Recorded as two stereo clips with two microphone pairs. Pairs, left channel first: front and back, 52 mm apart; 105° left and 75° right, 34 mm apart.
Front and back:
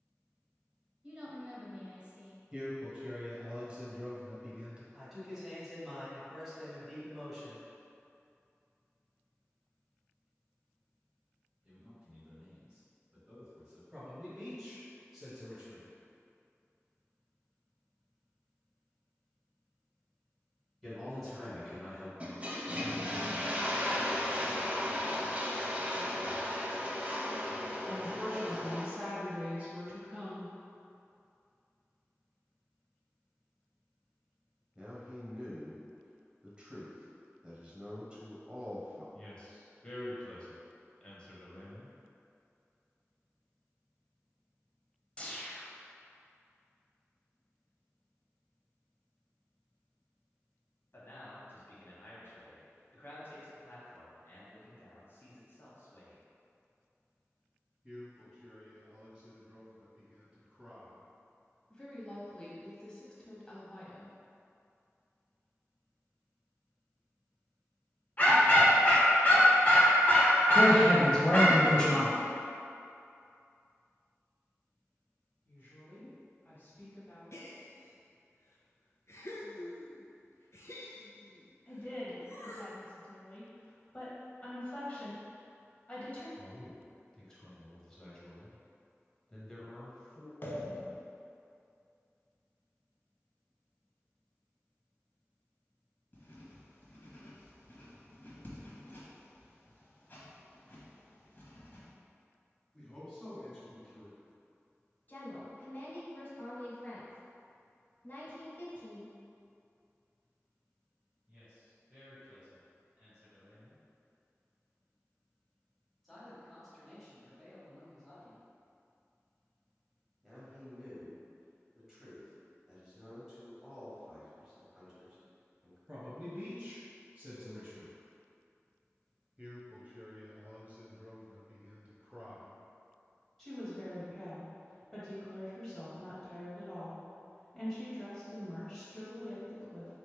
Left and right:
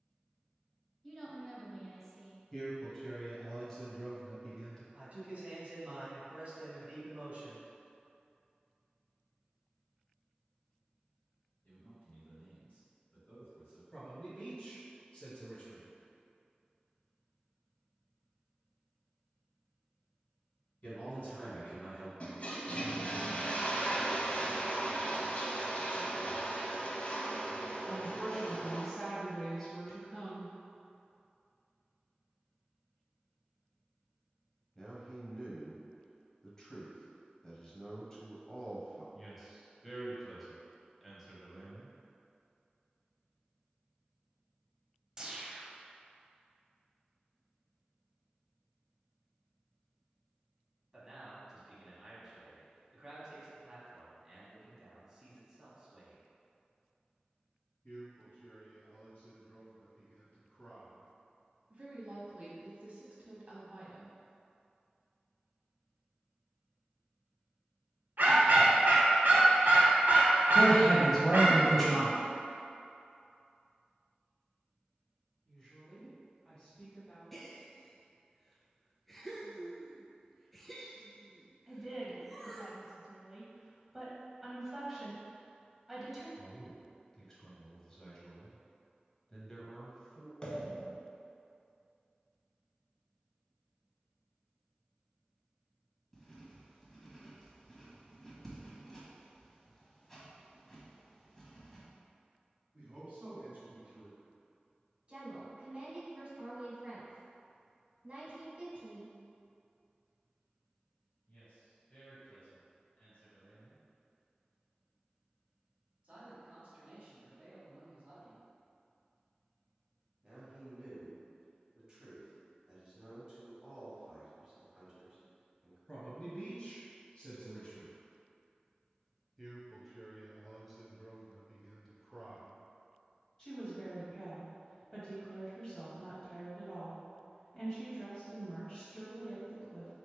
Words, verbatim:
Here, Porteria-Allen syndrome hat beginnt. I took his hands in mine and pressed them in deep emotion. They would not give me their names, but both were so... Probably Beach, said Sir Richmond. Yet all the time I could not help... Unfortunately, sadder days were to come. Now he knew the truth that is known to all folk. Yes, very pleasant, answered the Wren. But now, to speak in an Irish way, the crowd takes the platform and, looking down, sees itself swaying. Here, Porteria-Allen syndrome hat began to cry. Very likely it's the six-toed albino. Good heavens, why are you this long? Usually, I speak about... I did, without necessarily, but on reflection, I determined... Oh, exclaimed the wolf sagely, then there are four... We hope so, answered McEwen. General, commanding First Army in France. nineteen fifteen. Yes, very pleasant, answered a Wren. Silent consternation prevailed among his audience. Now he knew the truth that is known to all fighters and hunters. And probably Beach, said Sir Richmond. Here, Porteria-Allen syndrome hat began to cry. She was very pale, but declared herself not tired at all, and she dressed and marched sturdily up the cliff.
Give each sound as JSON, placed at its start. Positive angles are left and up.
{"t": 1.0, "sound": "a woman speaking", "azimuth_deg": -175, "distance_m": 1.0}
{"t": 2.5, "sound": "a man speaking", "azimuth_deg": 160, "distance_m": 1.1}
{"t": 4.9, "sound": "a man speaking", "azimuth_deg": -100, "distance_m": 1.7}
{"t": 11.6, "sound": "a man speaking", "azimuth_deg": 105, "distance_m": 1.9}
{"t": 13.9, "sound": "a man speaking", "azimuth_deg": 105, "distance_m": 1.4}
{"t": 20.8, "sound": "a man speaking", "azimuth_deg": 95, "distance_m": 1.9}
{"t": 22.2, "sound": "a toilet flushing", "azimuth_deg": 135, "distance_m": 0.5}
{"t": 27.9, "sound": "a woman speaking", "azimuth_deg": -175, "distance_m": 1.3}
{"t": 34.8, "sound": "a man speaking", "azimuth_deg": 150, "distance_m": 0.9}
{"t": 39.1, "sound": "a man speaking", "azimuth_deg": 10, "distance_m": 1.0}
{"t": 45.2, "sound": "a whoosh", "azimuth_deg": -35, "distance_m": 0.6}
{"t": 50.9, "sound": "a man speaking", "azimuth_deg": -10, "distance_m": 1.4}
{"t": 57.8, "sound": "a man speaking", "azimuth_deg": 95, "distance_m": 2.0}
{"t": 61.7, "sound": "a woman speaking", "azimuth_deg": -65, "distance_m": 1.2}
{"t": 68.2, "sound": "a dog barking", "azimuth_deg": -55, "distance_m": 1.3}
{"t": 70.5, "sound": "a woman speaking", "azimuth_deg": 35, "distance_m": 0.9}
{"t": 75.5, "sound": "a woman speaking", "azimuth_deg": 35, "distance_m": 1.5}
{"t": 77.3, "sound": "a gasp", "azimuth_deg": 20, "distance_m": 0.6}
{"t": 81.7, "sound": "a woman speaking", "azimuth_deg": 0, "distance_m": 1.2}
{"t": 86.4, "sound": "a man speaking", "azimuth_deg": 60, "distance_m": 1.1}
{"t": 90.4, "sound": "a pop", "azimuth_deg": 45, "distance_m": 0.5}
{"t": 96.1, "sound": "writing", "azimuth_deg": 25, "distance_m": 1.1}
{"t": 102.7, "sound": "a man speaking", "azimuth_deg": -70, "distance_m": 1.8}
{"t": 105.1, "sound": "a woman speaking", "azimuth_deg": -35, "distance_m": 1.5}
{"t": 111.3, "sound": "a man speaking", "azimuth_deg": 125, "distance_m": 1.5}
{"t": 116.0, "sound": "a man speaking", "azimuth_deg": -90, "distance_m": 1.7}
{"t": 120.2, "sound": "a man speaking", "azimuth_deg": -110, "distance_m": 1.7}
{"t": 125.9, "sound": "a man speaking", "azimuth_deg": 160, "distance_m": 1.2}
{"t": 129.4, "sound": "a man speaking", "azimuth_deg": -165, "distance_m": 1.2}
{"t": 133.4, "sound": "a woman speaking", "azimuth_deg": 80, "distance_m": 1.3}